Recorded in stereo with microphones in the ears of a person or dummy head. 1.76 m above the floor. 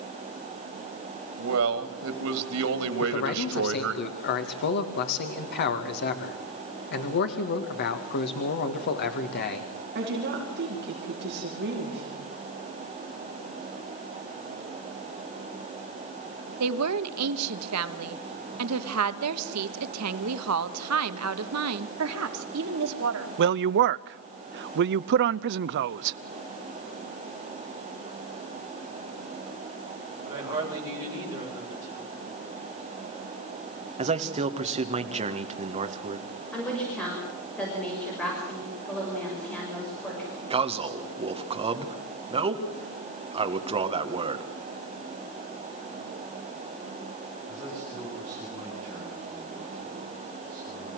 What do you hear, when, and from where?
1.4 s a man speaking: 75° right (ahead or behind), 2.5 m
3.0 s a man speaking: 55° left (ahead or behind), 1.8 m
9.9 s a woman speaking: 50° right (ahead or behind), 4 m
16.6 s a woman speaking: 85° right, 1.2 m
22.0 s a woman speaking: 80° right, 2.5 m
23.4 s a woman speaking: 50° right (ahead or behind), 0.5 m
30.2 s a woman speaking: 15° right (ahead or behind), 8.5 m
34.0 s a man speaking: 30° right (ahead or behind), 1.6 m
36.5 s a woman speaking: 10° left (ahead or behind), 6.5 m
40.5 s a man speaking: 25° right (ahead or behind), 1.6 m
47.5 s a man speaking: 10° left (ahead or behind), 9.5 m